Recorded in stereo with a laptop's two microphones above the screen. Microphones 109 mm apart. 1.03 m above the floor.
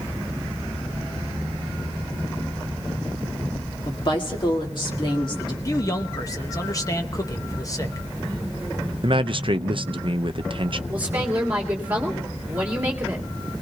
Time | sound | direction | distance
3.9 | a woman speaking | 45° left (ahead or behind) | 1.9 m
5.7 | a man speaking | 30° left (ahead or behind) | 0.9 m
9.0 | a man speaking | 50° right (ahead or behind) | 0.6 m
10.9 | a woman speaking | 15° right (ahead or behind) | 2.5 m